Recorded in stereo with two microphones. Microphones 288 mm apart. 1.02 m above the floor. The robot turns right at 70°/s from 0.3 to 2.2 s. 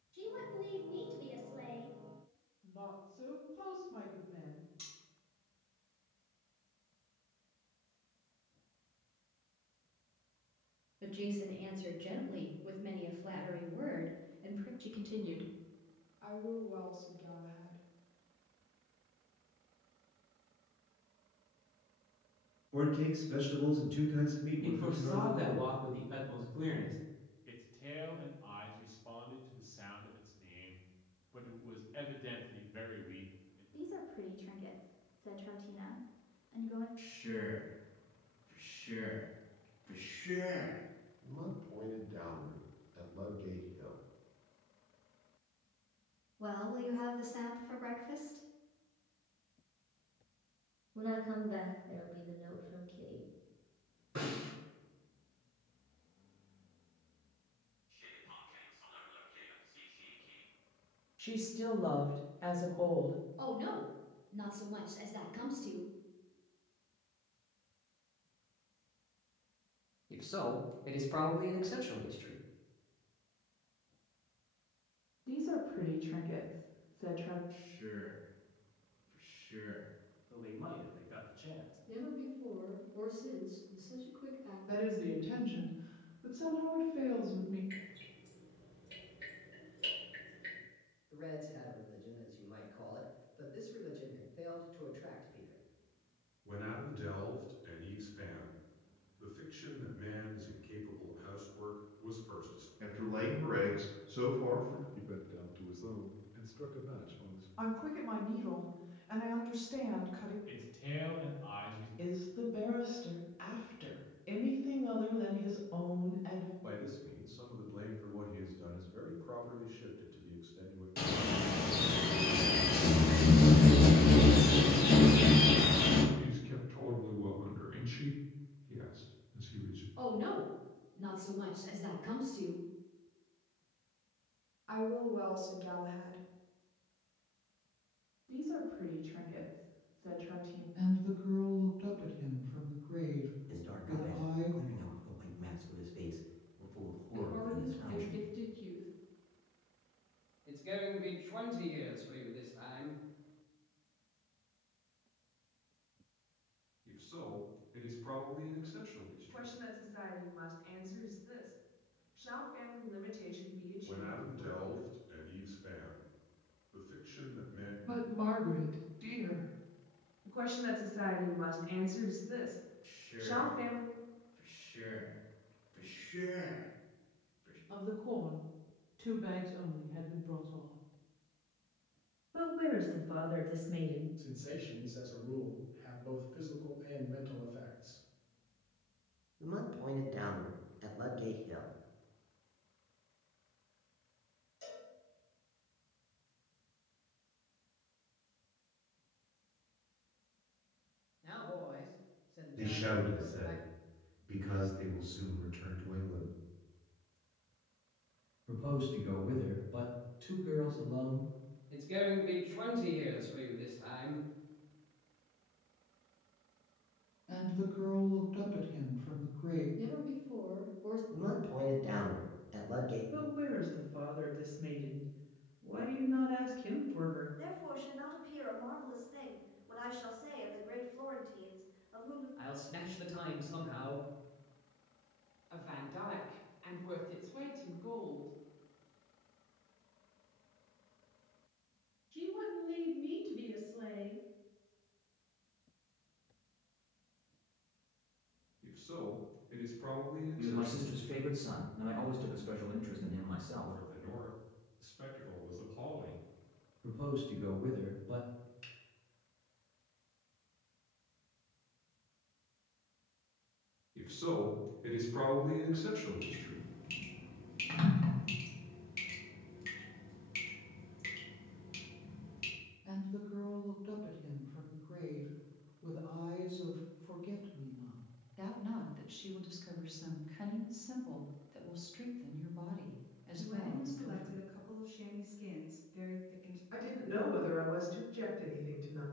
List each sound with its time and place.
0.1 s a woman speaking: 80° right, 1.0 m; by 2.0 s 40° left, 1.0 m
2.6 s a woman speaking: 25° left (ahead or behind), 1.2 m
4.8 s cutlery clinking: 70° right (ahead or behind), 1.7 m
11.0 s a woman speaking: 30° right (ahead or behind), 0.7 m
14.8 s a woman speaking: 45° right (ahead or behind), 0.6 m
16.2 s a woman speaking: 60° left (ahead or behind), 1.5 m
22.7 s a man speaking: 50° right (ahead or behind), 1.2 m
24.6 s a man speaking: 50° right (ahead or behind), 1.0 m
27.5 s a man speaking: 5° left (ahead or behind), 0.8 m
33.7 s a woman speaking: 55° left (ahead or behind), 0.6 m
37.0 s a man speaking: 5° left (ahead or behind), 0.9 m
41.2 s a man speaking: 50° right (ahead or behind), 1.2 m
46.4 s a woman speaking: 75° right (ahead or behind), 1.8 m
51.0 s a woman speaking: 70° right (ahead or behind), 1.2 m
54.1 s a snare drum: 70° right (ahead or behind), 1.4 m
57.9 s whispering: 50° right (ahead or behind), 1.3 m
61.2 s a woman speaking: 10° left (ahead or behind), 0.7 m
63.4 s a woman speaking: 30° right (ahead or behind), 0.5 m
70.1 s a man speaking: 15° left (ahead or behind), 0.6 m
75.3 s a woman speaking: 55° left (ahead or behind), 0.6 m
77.5 s a man speaking: 70° right (ahead or behind), 1.2 m
80.3 s a man speaking: 55° left (ahead or behind), 0.9 m
81.9 s a woman speaking: 45° right (ahead or behind), 1.8 m
84.7 s a woman speaking: 55° right (ahead or behind), 2.0 m
87.7 s dripping: 35° right (ahead or behind), 1.5 m
91.1 s a man speaking: 60° left (ahead or behind), 1.5 m
96.5 s a man speaking: 55° right (ahead or behind), 1.3 m
102.8 s a man speaking: 45° right (ahead or behind), 0.6 m
104.9 s a man speaking: 70° right (ahead or behind), 1.3 m
107.6 s a woman speaking: centre (ahead or behind), 0.9 m
110.5 s a man speaking: 60° left (ahead or behind), 1.1 m
112.0 s a woman speaking: 30° left (ahead or behind), 0.7 m
116.6 s a man speaking: 10° right (ahead or behind), 0.8 m
121.0 s a bird: 35° left (ahead or behind), 0.6 m
126.1 s a man speaking: 50° right (ahead or behind), 1.4 m
130.0 s a woman speaking: 35° right (ahead or behind), 1.6 m
134.7 s a woman speaking: 55° right (ahead or behind), 0.8 m
138.3 s a woman speaking: 45° right (ahead or behind), 1.9 m
140.7 s a woman speaking: 40° right (ahead or behind), 1.9 m
143.5 s a man speaking: 70° right (ahead or behind), 1.9 m
147.1 s a woman speaking: 45° left (ahead or behind), 1.2 m
150.5 s a man speaking: 15° right (ahead or behind), 1.3 m
156.8 s a man speaking: 70° right (ahead or behind), 1.5 m
159.2 s a woman speaking: 70° right (ahead or behind), 1.9 m
163.8 s a man speaking: 65° right (ahead or behind), 1.9 m
167.8 s a woman speaking: 80° right, 1.7 m
170.2 s a woman speaking: 60° right (ahead or behind), 1.6 m
172.8 s a man speaking: 50° left (ahead or behind), 1.1 m
177.7 s a woman speaking: 35° right (ahead or behind), 1.0 m
182.3 s a woman speaking: 70° right (ahead or behind), 1.6 m
184.2 s a man speaking: 75° right (ahead or behind), 1.5 m
189.4 s a man speaking: 45° right (ahead or behind), 0.5 m
194.6 s a cowbell: 45° left (ahead or behind), 1.2 m
201.2 s a man speaking: 35° left (ahead or behind), 0.8 m
202.6 s a man speaking: 55° right (ahead or behind), 1.1 m
208.5 s a man speaking: 35° right (ahead or behind), 1.6 m
211.7 s a man speaking: 70° right (ahead or behind), 1.0 m
217.3 s a woman speaking: 25° left (ahead or behind), 0.9 m
219.8 s a woman speaking: 20° right (ahead or behind), 1.2 m
221.1 s a man speaking: 25° right (ahead or behind), 0.7 m
223.1 s a woman speaking: 30° right (ahead or behind), 1.0 m
227.4 s a woman speaking: 45° right (ahead or behind), 0.9 m
232.4 s a man speaking: 45° left (ahead or behind), 0.8 m
235.5 s a woman speaking: 50° left (ahead or behind), 1.5 m
242.1 s a woman speaking: 35° right (ahead or behind), 1.8 m
248.6 s a man speaking: 60° right (ahead or behind), 1.8 m
250.4 s a man speaking: 40° right (ahead or behind), 1.1 m
253.6 s a man speaking: 55° right (ahead or behind), 1.4 m
256.8 s a man speaking: 45° right (ahead or behind), 1.3 m
258.6 s a finger snap: 65° left (ahead or behind), 1.4 m
263.9 s a man speaking: 50° right (ahead or behind), 1.9 m
266.2 s dripping: 30° left (ahead or behind), 0.8 m
272.8 s a woman speaking: 35° left (ahead or behind), 1.1 m
278.4 s a woman speaking: centre (ahead or behind), 0.9 m
283.4 s a woman speaking: 60° right (ahead or behind), 1.5 m
286.7 s a woman speaking: 65° right (ahead or behind), 1.8 m